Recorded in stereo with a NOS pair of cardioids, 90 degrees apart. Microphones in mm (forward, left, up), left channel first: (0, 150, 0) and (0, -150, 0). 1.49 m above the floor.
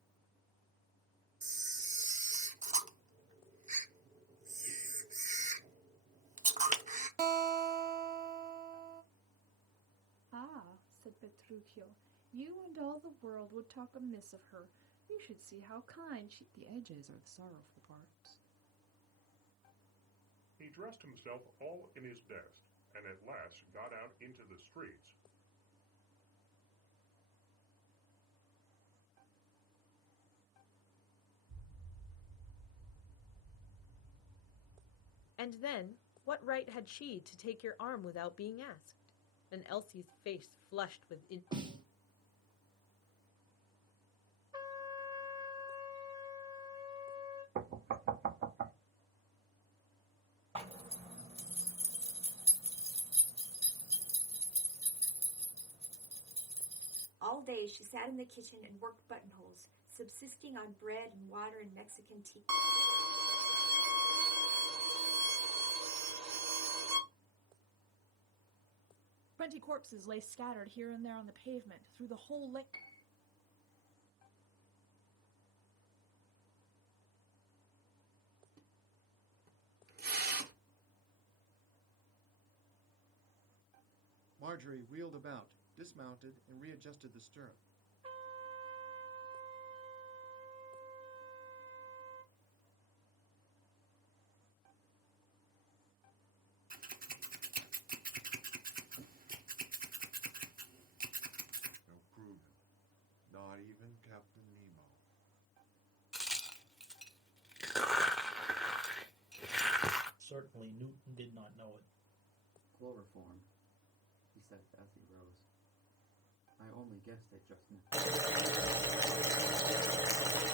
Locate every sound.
1.4 s a camera shutter: 25° right, 0.8 m
7.2 s a guitar: 35° right, 0.9 m
10.3 s a woman speaking: 55° right, 0.8 m
16.5 s a woman speaking: 60° right, 0.7 m
20.6 s a man speaking: 30° right, 1.5 m
31.5 s an explosion: 70° right, 1.7 m
35.4 s a woman speaking: 60° left, 0.6 m
41.5 s a snare drum: 15° right, 0.8 m
44.5 s a trumpet: 15° right, 0.9 m
47.5 s knocking: 40° right, 0.5 m
50.5 s a zipper: 20° right, 1.2 m
57.2 s a woman speaking: 40° right, 1.6 m
62.5 s a violin: 65° right, 1.4 m
69.4 s a woman speaking: 50° right, 0.6 m
72.7 s a piano: 15° right, 0.7 m
78.6 s a splash: 35° right, 1.2 m
84.4 s a man speaking: 40° right, 0.7 m
88.0 s a trumpet: 20° right, 0.8 m
96.7 s scissors: 30° right, 0.9 m
101.9 s a man speaking: 45° right, 1.0 m
106.1 s a crack: straight ahead, 0.6 m
110.2 s a man speaking: 25° right, 1.2 m
112.7 s a man speaking: 55° right, 1.5 m
117.9 s boiling: 10° right, 1.0 m